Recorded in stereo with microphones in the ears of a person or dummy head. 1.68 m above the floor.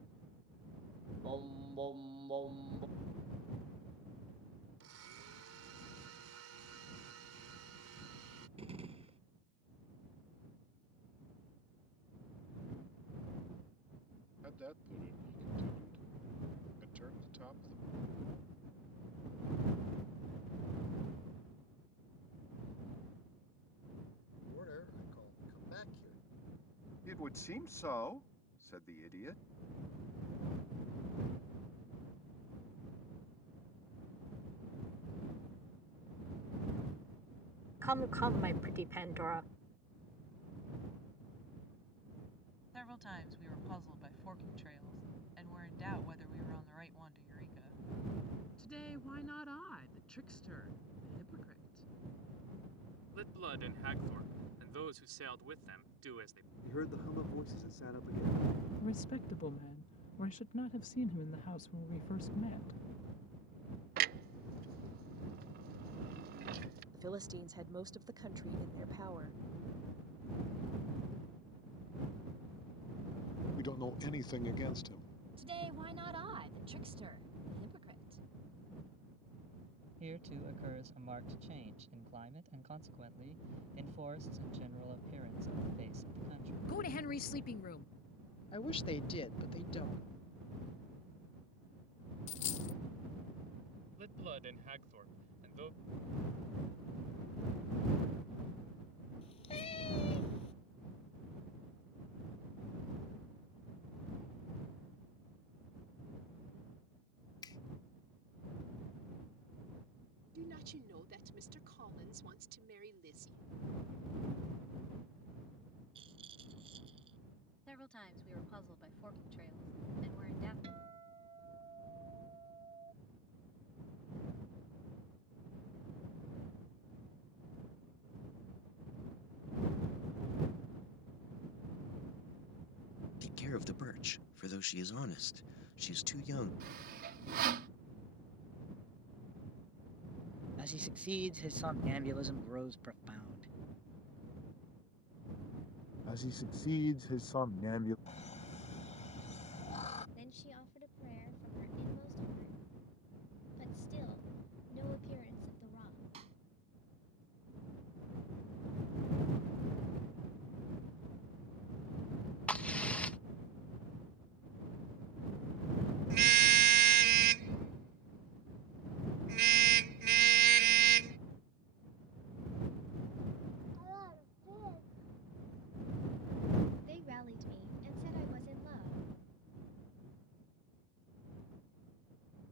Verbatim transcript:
Bom, bom, bom, bom. Had that put it, he continued and turned the top of the Warner, I called him come back here. It would seem so, said the idiot. Come, come, my pretty Pandora. Several times we were puzzled by forking trails, and were in doubt whether we were on the right one to Eureka. Today, why not I, the trickster, the hypocrite? Let Blood and Hagthorpe, and those who sailed with them, do as they... He heard the hum of voices and sat up again. A respectable man, or I should not have seen him in the house when we first met. The Philistines had most of the country in their power. We don't know anything against him. Today, why not I, the trickster, the hypocrite? Here, too, occurs a marked change in climate and, consequently, in forests and general appearance of the face of the country. Go to Henry's sleeping room. I wish they did, but they don't. Let Blood and Hagthorpe, and though... Do not you know that Mister Collins wants to marry Lizzie? Several times we were puzzled by forking trails, and were in doubt. Take care of the birch, for though she is honest, she is too young. As he succeeds, his somnambulism grows profound. As he succeeds, his somnambulism... Then she offered a prayer from her inmost heart, but still, no appearance of the rock.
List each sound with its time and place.
1.2 s singing: 35° right (ahead or behind)
4.8 s a blender: 80° right
8.6 s a gunshot: 20° right (ahead or behind)
14.4 s a man speaking: 20° right (ahead or behind)
24.5 s a man speaking: 85° left
27.1 s a man speaking: 25° left (ahead or behind)
37.8 s a woman speaking: 5° right (ahead or behind)
42.7 s a woman speaking: 10° left (ahead or behind)
48.6 s a woman speaking: 15° left (ahead or behind)
53.1 s a man speaking: 75° right (ahead or behind)
56.6 s a man speaking: 85° left
58.8 s a woman speaking: 50° left (ahead or behind)
64.0 s a clunk: 60° right (ahead or behind)
66.9 s a woman speaking: 10° right (ahead or behind)
73.6 s a man speaking: 15° left (ahead or behind)
75.4 s a woman speaking: 20° right (ahead or behind)
80.0 s a man speaking: 50° right (ahead or behind)
86.6 s a woman speaking: 50° left (ahead or behind)
88.5 s a woman speaking: 25° left (ahead or behind)
92.3 s a dropped coin: 35° left (ahead or behind)
94.0 s a man speaking: 50° right (ahead or behind)
99.2 s a cat meowing: 25° left (ahead or behind)
107.4 s a finger snap: 15° left (ahead or behind)
110.3 s a woman speaking: 65° right (ahead or behind)
116.0 s a rattle: 40° right (ahead or behind)
117.7 s a woman speaking: 15° left (ahead or behind)
120.6 s a guitar: 45° right (ahead or behind)
133.2 s a man speaking: 60° left (ahead or behind)
136.6 s sawing: 60° right (ahead or behind)
140.6 s a man speaking: 15° right (ahead or behind)
146.1 s a man speaking: 35° left (ahead or behind)
148.1 s laughter: 45° left (ahead or behind)
150.2 s a woman speaking: 30° left (ahead or behind)
156.1 s a pop: 45° right (ahead or behind)
162.5 s a crack: centre (ahead or behind)
166.1 s a car horn: 65° right (ahead or behind)
173.7 s a child speaking: 10° right (ahead or behind)
176.9 s a woman speaking: 55° right (ahead or behind)